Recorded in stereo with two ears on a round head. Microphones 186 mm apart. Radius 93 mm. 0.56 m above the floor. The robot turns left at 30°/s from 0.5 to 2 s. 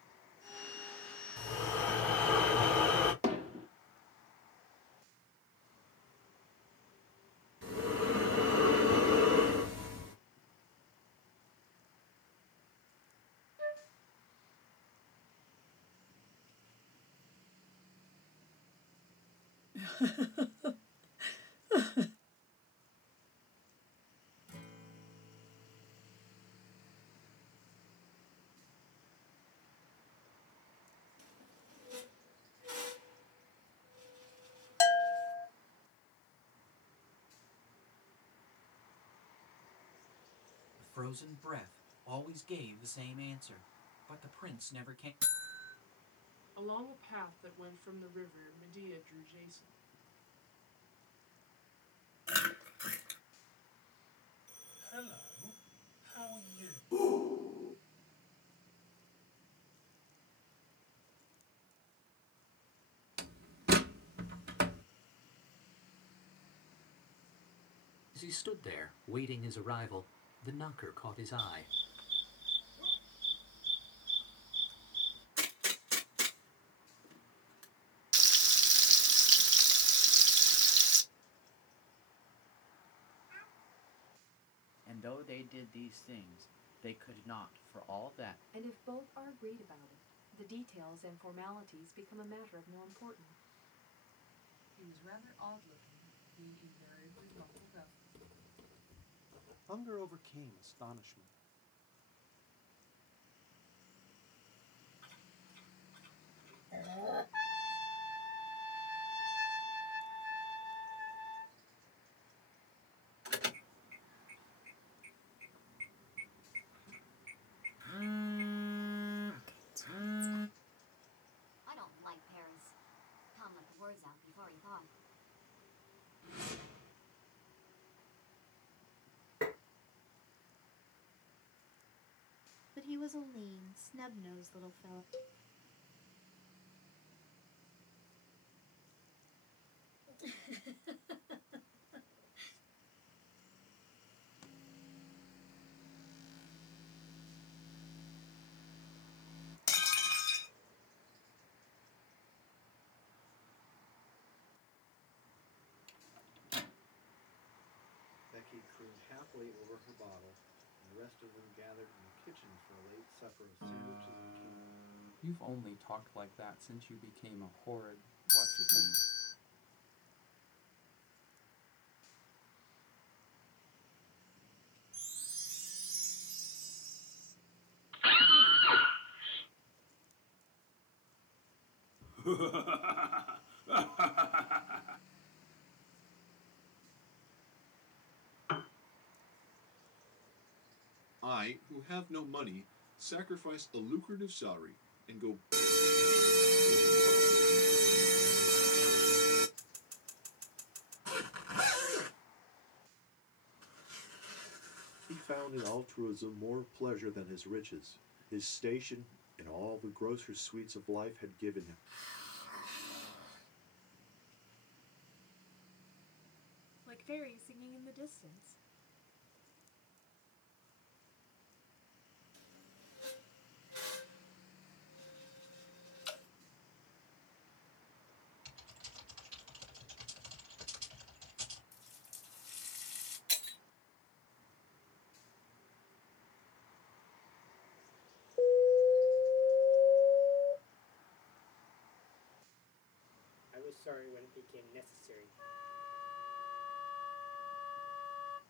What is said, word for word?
The frozen breath always gave the same answer, but the prince never came. Along a path that went from the river, Medea drew Jason. Hello, how are you? Ooh. As he stood there, waiting his arrival, the knocker caught his eye. And though they did these things, they could not, for all that. And if both are agreed about it, the details and formalities become a matter of no importance. He was rather odd-looking, being invariably muffled up. Hunger overcame astonishment. But he was a lean, snub-nosed little fellow. Becky crooned happily over her bottle. The rest of them gathered in the kitchen for a late supper of sandwiches and cake. You've only talked like that since you became a horrid what's-his-name. I, who have no money, sacrifice a lucrative salary and go... He found in altruism more pleasure than his riches. His station and all the grosser sweets of life had given him. Like fairies singing in the distance. Sorry when it became necessary.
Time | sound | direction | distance
1.4 | breathing | 20° left (ahead or behind) | 1.9 m
3.2 | hammering | 30° right (ahead or behind) | 1.0 m
7.6 | breathing | 60° right (ahead or behind) | 2 m
13.6 | a flute | 40° right (ahead or behind) | 0.7 m
19.8 | a giggle | 15° right (ahead or behind) | 0.6 m
24.5 | a guitar | 40° right (ahead or behind) | 1.7 m
31.2 | a squeak | 80° right | 3 m
34.8 | a bell | 10° left (ahead or behind) | 0.6 m
40.8 | a man speaking | 25° right (ahead or behind) | 2.5 m
45.2 | a buzzer | 70° right (ahead or behind) | 1.8 m
46.6 | a woman speaking | 65° right (ahead or behind) | 1.5 m
52.3 | chewing | 15° right (ahead or behind) | 1.8 m
54.5 | a man speaking | 35° right (ahead or behind) | 2.5 m
56.9 | a shout | 20° left (ahead or behind) | 1.0 m
63.2 | a door slam | 50° right (ahead or behind) | 0.6 m
68.2 | a man speaking | 25° left (ahead or behind) | 1.6 m
71.4 | a dog barking | 85° right | 2 m
75.4 | a gunshot | 70° right (ahead or behind) | 2 m
78.1 | frying | 55° right (ahead or behind) | 0.7 m
83.3 | a child speaking | 65° right (ahead or behind) | 2 m
84.9 | a man speaking | 15° left (ahead or behind) | 1.0 m
88.5 | a woman speaking | 70° right (ahead or behind) | 3 m
94.8 | a woman speaking | 50° right (ahead or behind) | 3.5 m
97.1 | writing | 30° right (ahead or behind) | 2 m
99.7 | a man speaking | 15° right (ahead or behind) | 0.8 m
105.0 | chewing | 45° right (ahead or behind) | 1.7 m
107.3 | a trumpet | 15° left (ahead or behind) | 1.7 m
113.2 | an alarm | 50° right (ahead or behind) | 2.5 m
117.8 | a phone buzzing | 15° right (ahead or behind) | 0.7 m
119.5 | whispering | 15° right (ahead or behind) | 1.2 m
121.7 | a woman speaking | 65° right (ahead or behind) | 3 m
126.2 | a whoosh | 40° right (ahead or behind) | 3 m
129.4 | tapping | 40° right (ahead or behind) | 1.5 m
132.8 | a woman speaking | 5° right (ahead or behind) | 0.9 m
135.1 | a cowbell | 15° left (ahead or behind) | 0.9 m
140.1 | a giggle | 60° right (ahead or behind) | 2.5 m
144.4 | a microwave | 20° left (ahead or behind) | 1.4 m
149.7 | dishes clattering | 15° left (ahead or behind) | 0.8 m
155.9 | a microwave | 25° right (ahead or behind) | 0.6 m
158.3 | a man speaking | 30° right (ahead or behind) | 2 m
163.6 | a piano | 70° right (ahead or behind) | 2 m
165.2 | a man speaking | 20° left (ahead or behind) | 1.1 m
168.3 | a doorbell | 20° left (ahead or behind) | 1.2 m
174.9 | a chime | 65° right (ahead or behind) | 0.6 m
177.9 | a scream | 75° right (ahead or behind) | 3 m
182.0 | laughter | 30° right (ahead or behind) | 0.8 m
188.5 | a piano | 40° left (ahead or behind) | 1.0 m
191.2 | a man speaking | 50° right (ahead or behind) | 1.3 m
195.5 | an alarm | 45° right (ahead or behind) | 0.7 m
199.6 | scissors | 70° right (ahead or behind) | 2.5 m
201.1 | a zipper | 75° right (ahead or behind) | 2.5 m
205.1 | a man speaking | 40° right (ahead or behind) | 1.2 m
211.9 | a hiss | 65° right (ahead or behind) | 2 m
216.9 | a woman speaking | 25° left (ahead or behind) | 1.3 m
222.3 | a squeak | 70° right (ahead or behind) | 2.5 m
226.1 | dripping | centre (ahead or behind) | 1.6 m
228.4 | typing on a keyboard | 75° right (ahead or behind) | 3 m
231.7 | a running tap | centre (ahead or behind) | 1.5 m
233.3 | breaking glass | 55° right (ahead or behind) | 2.5 m
238.4 | an alarm | centre (ahead or behind) | 1.6 m
243.5 | a man speaking | 35° right (ahead or behind) | 2 m
245.4 | a flute | 10° right (ahead or behind) | 1.8 m